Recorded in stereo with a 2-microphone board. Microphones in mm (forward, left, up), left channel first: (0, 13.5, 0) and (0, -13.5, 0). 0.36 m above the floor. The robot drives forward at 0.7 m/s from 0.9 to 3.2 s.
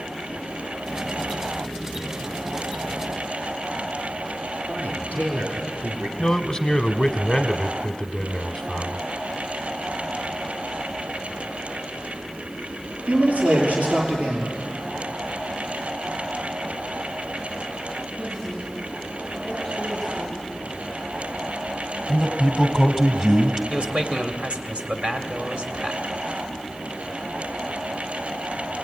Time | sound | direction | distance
4.7 | a man speaking | 80° right | 5 m
6.2 | a man speaking | 15° left (ahead or behind) | 0.9 m
13.1 | a man speaking | 60° right (ahead or behind) | 6.5 m
18.2 | a woman speaking | 15° left (ahead or behind) | 9 m
22.1 | a man speaking | 30° right (ahead or behind) | 2 m
23.7 | a man speaking | 45° right (ahead or behind) | 1.5 m